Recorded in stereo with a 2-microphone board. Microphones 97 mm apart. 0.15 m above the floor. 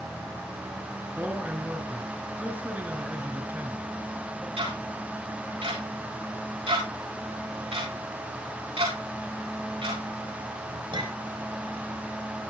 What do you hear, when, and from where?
1.2 s a man speaking: 15° right (ahead or behind), 1.9 m
4.6 s ticking: 75° right (ahead or behind), 6.5 m
10.9 s a clink: 60° right (ahead or behind), 4.5 m